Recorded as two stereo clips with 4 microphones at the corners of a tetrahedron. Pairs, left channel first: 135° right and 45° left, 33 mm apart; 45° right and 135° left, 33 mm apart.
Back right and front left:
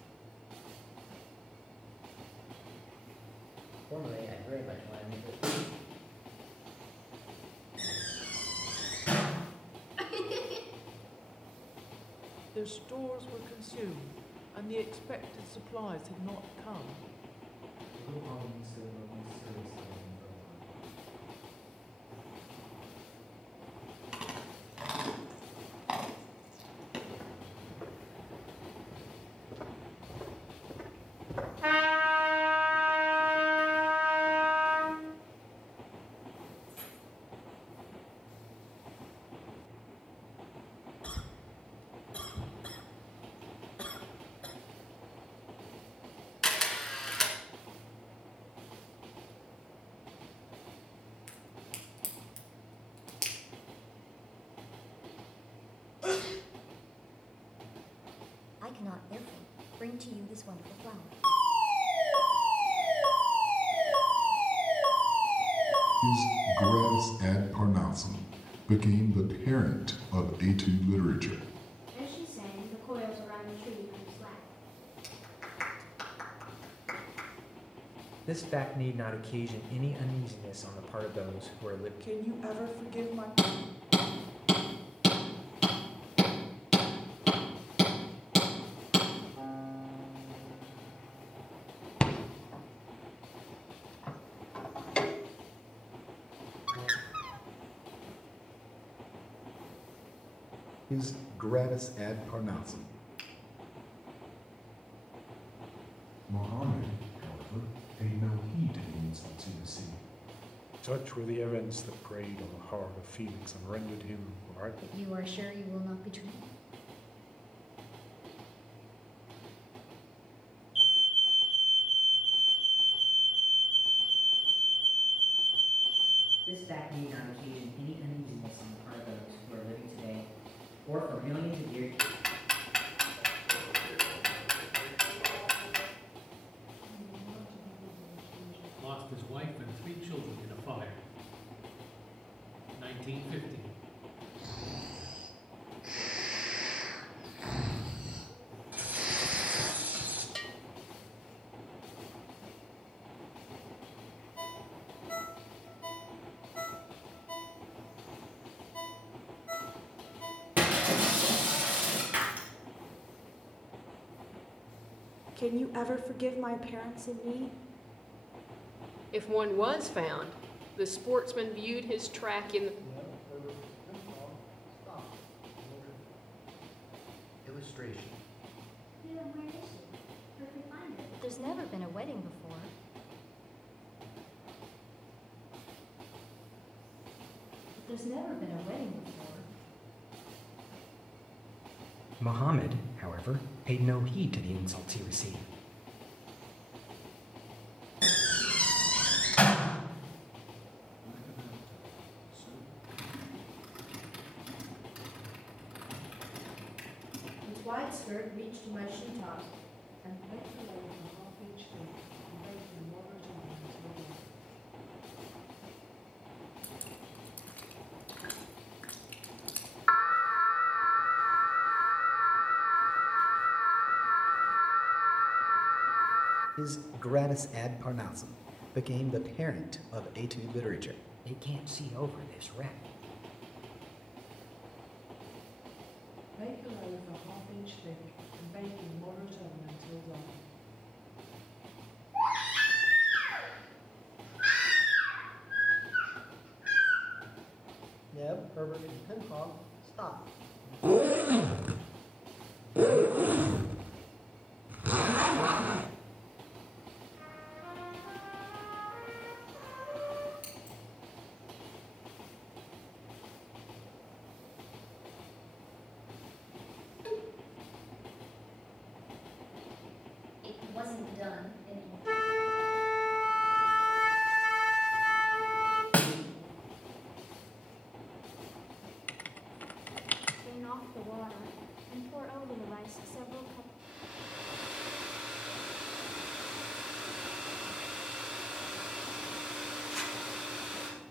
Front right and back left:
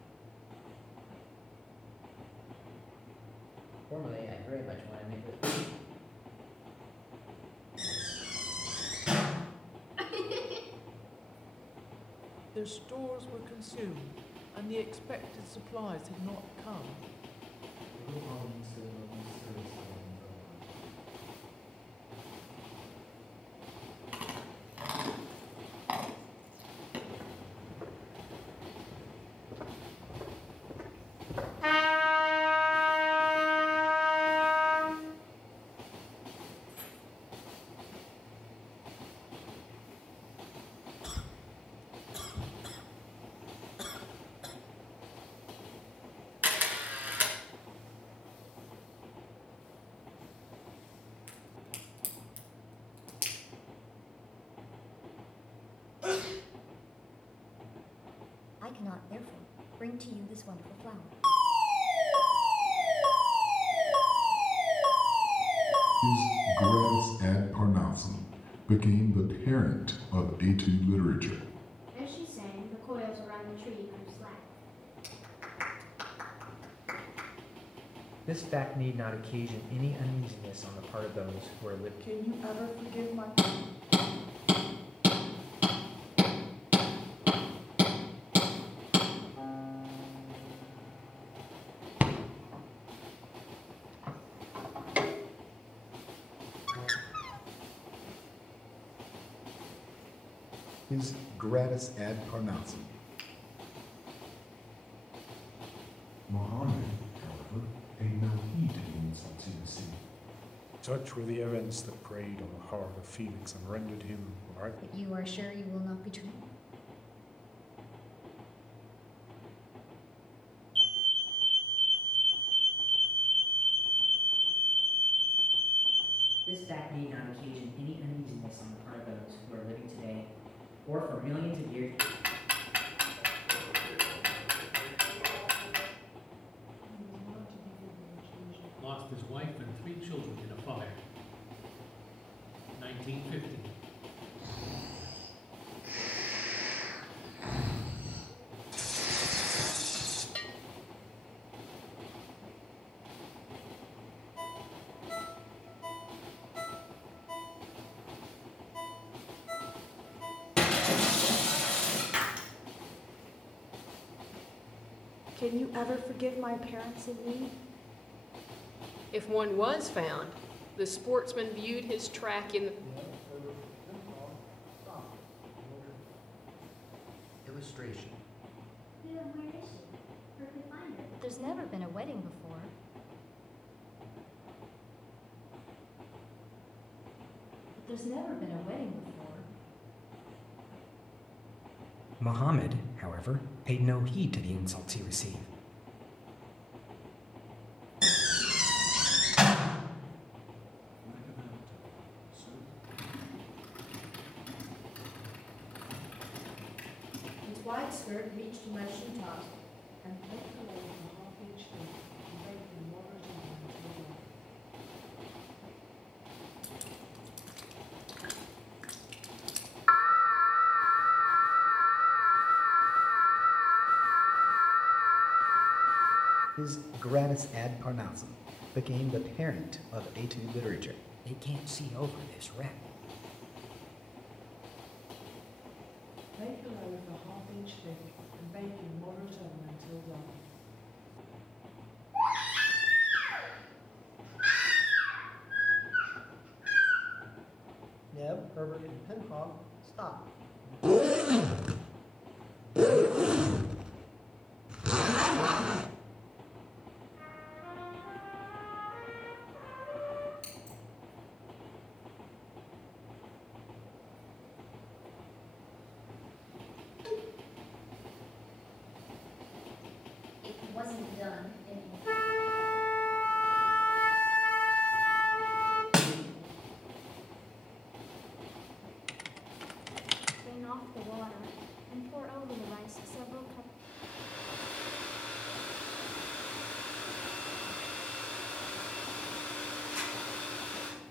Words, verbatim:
Formerly, I very much wanted to make this. Their stores were consumed, and the expected supplies had not come. I cannot, therefore, bring to you this wonderful flower. Grev's ad Parnassum became the parent of etude literature. As she sang, the coils around the tree grew slack. This fact need not occasion any uneasiness on the part of those who are living. Can you ever forgive my... His gratis ad Parnassum. Muhammad, however, paid no heed to the insults he received. Such were the events that preyed on the heart of Felix and rendered him right. You are sure you will not betray me? This fact need not occasion any uneasiness on the part of those who are living today, or for millions of years. Lost his wife and three children in a fire. nineteen fifty. Can you ever forgive my parents and me? If one was found, the sportsman viewed his track in the... Illustration. Yeah, where is she? Where did we find her? There's never been a wedding before. There's never been a wedding before. Muhammad, however, paid no heed to the insults he received. His wide skirt reached to my shoe tops and went away from the half-inch feet and break the moderate arm to the ground. His gratis ad Parnassum became the parent of etude literature. They can't see over this wreck. Make a loaf a half inch thick and bake in moderate oven until done. Neb, Herbert, and Pencroff, stop. Wasn't done anymore. Drain off the water and pour over the rice several cups.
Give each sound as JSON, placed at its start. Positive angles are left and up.
{"t": 3.9, "sound": "a man speaking", "azimuth_deg": 55, "distance_m": 1.5}
{"t": 5.4, "sound": "a snare drum", "azimuth_deg": 0, "distance_m": 6.5}
{"t": 7.8, "sound": "a door slam", "azimuth_deg": -170, "distance_m": 4.5}
{"t": 10.0, "sound": "laughter", "azimuth_deg": 150, "distance_m": 3.0}
{"t": 12.6, "sound": "a woman speaking", "azimuth_deg": -150, "distance_m": 0.9}
{"t": 18.0, "sound": "a man speaking", "azimuth_deg": 25, "distance_m": 3.5}
{"t": 24.1, "sound": "chewing", "azimuth_deg": 105, "distance_m": 1.9}
{"t": 27.1, "sound": "footsteps", "azimuth_deg": 150, "distance_m": 6.0}
{"t": 31.6, "sound": "a trumpet", "azimuth_deg": 55, "distance_m": 2.5}
{"t": 36.7, "sound": "keys jangling", "azimuth_deg": 145, "distance_m": 6.0}
{"t": 41.0, "sound": "a cough", "azimuth_deg": -160, "distance_m": 1.4}
{"t": 46.4, "sound": "a camera shutter", "azimuth_deg": 150, "distance_m": 2.0}
{"t": 51.3, "sound": "a crack", "azimuth_deg": 150, "distance_m": 3.0}
{"t": 56.0, "sound": "a sneeze", "azimuth_deg": 170, "distance_m": 1.8}
{"t": 58.6, "sound": "a woman speaking", "azimuth_deg": -15, "distance_m": 1.1}
{"t": 61.2, "sound": "a fire alarm", "azimuth_deg": -160, "distance_m": 3.5}
{"t": 66.0, "sound": "a man speaking", "azimuth_deg": -30, "distance_m": 2.5}
{"t": 71.9, "sound": "a woman speaking", "azimuth_deg": 100, "distance_m": 5.0}
{"t": 75.0, "sound": "a clap", "azimuth_deg": 140, "distance_m": 6.0}
{"t": 78.3, "sound": "a man speaking", "azimuth_deg": 145, "distance_m": 0.9}
{"t": 82.0, "sound": "a woman speaking", "azimuth_deg": -50, "distance_m": 1.6}
{"t": 83.4, "sound": "hammering", "azimuth_deg": 140, "distance_m": 6.0}
{"t": 89.3, "sound": "a piano", "azimuth_deg": 45, "distance_m": 4.0}
{"t": 92.0, "sound": "a rattle", "azimuth_deg": 170, "distance_m": 1.0}
{"t": 96.7, "sound": "a bird", "azimuth_deg": 10, "distance_m": 0.7}
{"t": 100.9, "sound": "a man speaking", "azimuth_deg": -140, "distance_m": 0.9}
{"t": 103.2, "sound": "a finger snap", "azimuth_deg": 95, "distance_m": 2.5}
{"t": 106.3, "sound": "a man speaking", "azimuth_deg": -15, "distance_m": 7.5}
{"t": 110.8, "sound": "a man speaking", "azimuth_deg": -135, "distance_m": 1.0}
{"t": 114.8, "sound": "a woman speaking", "azimuth_deg": 20, "distance_m": 1.7}
{"t": 120.8, "sound": "a fire alarm", "azimuth_deg": -5, "distance_m": 2.0}
{"t": 126.5, "sound": "a man speaking", "azimuth_deg": 80, "distance_m": 6.0}
{"t": 132.0, "sound": "ticking", "azimuth_deg": 150, "distance_m": 1.7}
{"t": 136.9, "sound": "a woman speaking", "azimuth_deg": 80, "distance_m": 5.5}
{"t": 138.8, "sound": "a man speaking", "azimuth_deg": 15, "distance_m": 4.0}
{"t": 144.4, "sound": "snoring", "azimuth_deg": 110, "distance_m": 1.8}
{"t": 148.7, "sound": "a bird", "azimuth_deg": 35, "distance_m": 1.3}
{"t": 150.3, "sound": "a bell", "azimuth_deg": -60, "distance_m": 1.1}
{"t": 154.4, "sound": "a ringtone", "azimuth_deg": -120, "distance_m": 1.5}
{"t": 160.6, "sound": "breaking glass", "azimuth_deg": 20, "distance_m": 4.5}
{"t": 162.1, "sound": "breaking glass", "azimuth_deg": 80, "distance_m": 3.0}
{"t": 165.4, "sound": "a woman speaking", "azimuth_deg": 155, "distance_m": 0.9}
{"t": 169.1, "sound": "a woman speaking", "azimuth_deg": 65, "distance_m": 0.8}
{"t": 172.8, "sound": "a man speaking", "azimuth_deg": 165, "distance_m": 6.0}
{"t": 177.4, "sound": "a man speaking", "azimuth_deg": -115, "distance_m": 1.6}
{"t": 179.0, "sound": "a woman speaking", "azimuth_deg": 0, "distance_m": 3.0}
{"t": 181.1, "sound": "a woman speaking", "azimuth_deg": 180, "distance_m": 1.0}
{"t": 187.8, "sound": "a woman speaking", "azimuth_deg": 15, "distance_m": 6.0}
{"t": 192.2, "sound": "a man speaking", "azimuth_deg": 30, "distance_m": 1.1}
{"t": 198.0, "sound": "a door slam", "azimuth_deg": -170, "distance_m": 1.4}
{"t": 201.0, "sound": "a man speaking", "azimuth_deg": 165, "distance_m": 5.0}
{"t": 202.8, "sound": "typing on a keyboard", "azimuth_deg": 0, "distance_m": 4.0}
{"t": 207.5, "sound": "a woman speaking", "azimuth_deg": 35, "distance_m": 7.5}
{"t": 210.3, "sound": "a woman speaking", "azimuth_deg": 85, "distance_m": 5.0}
{"t": 216.6, "sound": "dripping", "azimuth_deg": -165, "distance_m": 1.7}
{"t": 219.9, "sound": "an alarm", "azimuth_deg": -130, "distance_m": 0.8}
{"t": 226.6, "sound": "a man speaking", "azimuth_deg": 155, "distance_m": 1.1}
{"t": 231.2, "sound": "a man speaking", "azimuth_deg": 25, "distance_m": 1.2}
{"t": 236.4, "sound": "a woman speaking", "azimuth_deg": 95, "distance_m": 5.0}
{"t": 242.1, "sound": "a baby crying", "azimuth_deg": 85, "distance_m": 4.5}
{"t": 248.1, "sound": "a man speaking", "azimuth_deg": -100, "distance_m": 1.7}
{"t": 250.8, "sound": "a zipper", "azimuth_deg": 70, "distance_m": 0.7}
{"t": 257.1, "sound": "a trumpet", "azimuth_deg": 20, "distance_m": 4.5}
{"t": 260.4, "sound": "scissors", "azimuth_deg": 15, "distance_m": 5.5}
{"t": 267.1, "sound": "a cowbell", "azimuth_deg": -165, "distance_m": 1.9}
{"t": 270.4, "sound": "a woman speaking", "azimuth_deg": 5, "distance_m": 7.0}
{"t": 272.1, "sound": "a flute", "azimuth_deg": -30, "distance_m": 1.2}
{"t": 275.9, "sound": "a snare drum", "azimuth_deg": -160, "distance_m": 1.2}
{"t": 279.1, "sound": "writing", "azimuth_deg": -145, "distance_m": 0.5}
{"t": 280.4, "sound": "a woman speaking", "azimuth_deg": -125, "distance_m": 1.3}
{"t": 283.8, "sound": "a hair dryer", "azimuth_deg": 0, "distance_m": 5.0}
{"t": 289.9, "sound": "crumpling", "azimuth_deg": 135, "distance_m": 7.0}